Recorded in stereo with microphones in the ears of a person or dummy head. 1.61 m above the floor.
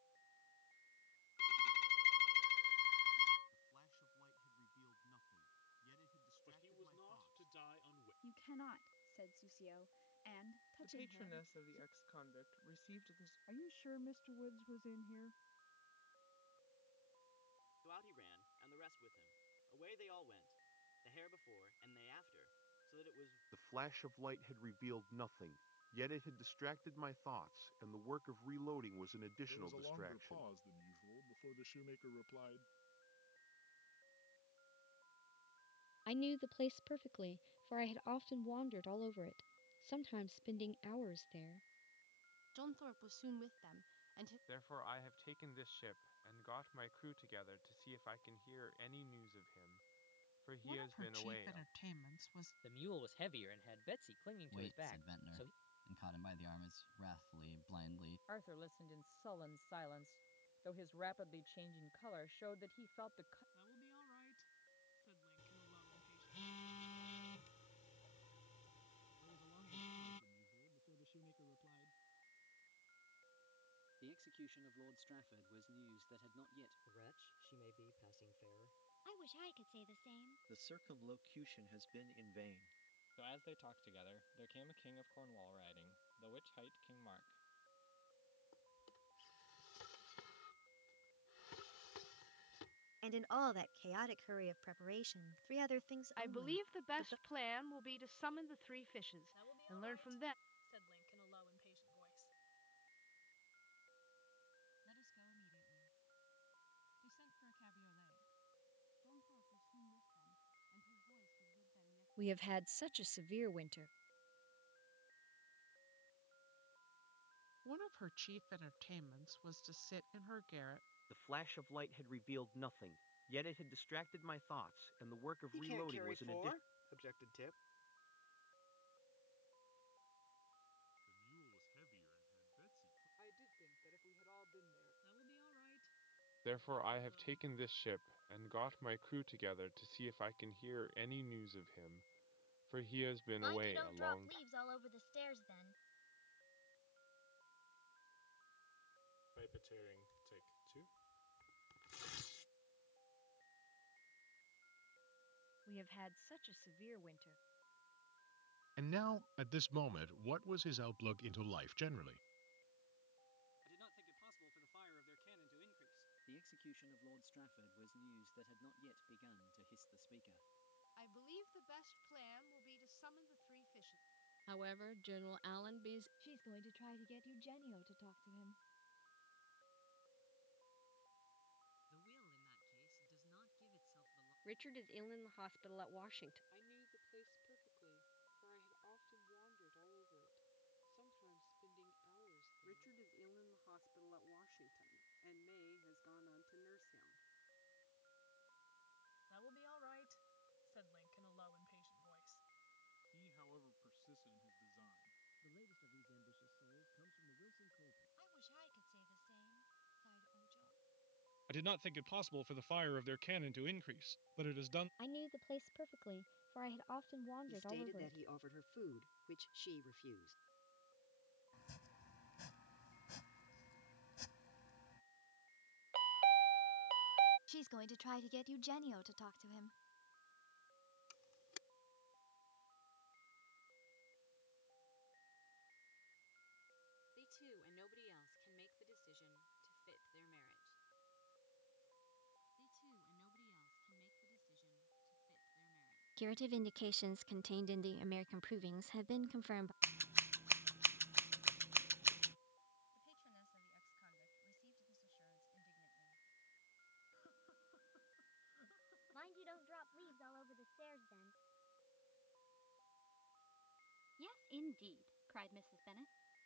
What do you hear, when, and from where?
1.4 s a violin: 50° left (ahead or behind)
3.5 s a man speaking: 80° left
6.5 s a man speaking: 55° left (ahead or behind)
8.2 s a woman speaking: 50° left (ahead or behind)
10.8 s a woman speaking: 30° left (ahead or behind)
13.5 s a woman speaking: 40° left (ahead or behind)
17.8 s a man speaking: 45° left (ahead or behind)
23.5 s a man speaking: 15° right (ahead or behind)
29.5 s a man speaking: 75° left (ahead or behind)
36.1 s a woman speaking: 30° left (ahead or behind)
42.5 s a woman speaking: 75° right (ahead or behind)
44.5 s a man speaking: 15° left (ahead or behind)
50.6 s a woman speaking: 65° left (ahead or behind)
52.6 s a man speaking: 40° left (ahead or behind)
54.5 s a man speaking: 90° left
58.3 s a woman speaking: 15° left (ahead or behind)
63.5 s a woman speaking: 60° left (ahead or behind)
65.4 s a phone buzzing: 35° left (ahead or behind)
69.2 s a man speaking: 60° left (ahead or behind)
74.0 s a man speaking: 30° right (ahead or behind)
76.9 s a man speaking: 45° left (ahead or behind)
79.0 s a woman speaking: 40° left (ahead or behind)
80.5 s a man speaking: 55° right (ahead or behind)
83.2 s a man speaking: 35° left (ahead or behind)
88.5 s a drawer: 70° left (ahead or behind)
93.0 s a woman speaking: 70° right (ahead or behind)
96.2 s a woman speaking: centre (ahead or behind)
99.3 s a woman speaking: 80° left
104.8 s a woman speaking: 75° left (ahead or behind)
109.0 s a woman speaking: 55° left (ahead or behind)
112.2 s a woman speaking: 40° right (ahead or behind)
117.7 s a woman speaking: 80° right
121.1 s a man speaking: 10° left (ahead or behind)
125.5 s a man speaking: 40° left (ahead or behind)
131.1 s a man speaking: 90° left
133.2 s a woman speaking: 15° left (ahead or behind)
135.0 s a woman speaking: 50° left (ahead or behind)
136.4 s a man speaking: 25° right (ahead or behind)
143.4 s a woman speaking: 65° left (ahead or behind)
149.4 s tearing paper: 65° left (ahead or behind)
155.7 s a woman speaking: 5° left (ahead or behind)
158.8 s a man speaking: 75° right (ahead or behind)
163.7 s a man speaking: 80° left
166.3 s a man speaking: 40° left (ahead or behind)
171.0 s a woman speaking: 90° left
174.5 s a woman speaking: 60° right (ahead or behind)
176.2 s a woman speaking: 30° left (ahead or behind)
181.9 s a man speaking: 90° left
184.4 s a woman speaking: 5° left (ahead or behind)
186.5 s a woman speaking: 35° left (ahead or behind)
192.6 s a woman speaking: 60° left (ahead or behind)
199.3 s a woman speaking: 65° left (ahead or behind)
203.1 s a man speaking: 85° left
205.4 s a man speaking: 70° left (ahead or behind)
208.2 s a woman speaking: 70° left (ahead or behind)
211.5 s a man speaking: 50° right (ahead or behind)
215.0 s a woman speaking: 15° left (ahead or behind)
217.5 s a woman speaking: 65° left (ahead or behind)
221.5 s chopping: 55° left (ahead or behind)
225.9 s a chime: 50° right (ahead or behind)
227.5 s a woman speaking: 75° left (ahead or behind)
231.1 s a camera shutter: 80° left
237.2 s a woman speaking: 55° left (ahead or behind)
242.6 s a woman speaking: 65° left (ahead or behind)
246.2 s a woman speaking: 60° right (ahead or behind)
249.8 s scissors: 10° right (ahead or behind)
252.9 s a woman speaking: 75° left (ahead or behind)
257.1 s laughter: 85° left
259.1 s a woman speaking: 10° left (ahead or behind)
264.2 s a woman speaking: 5° right (ahead or behind)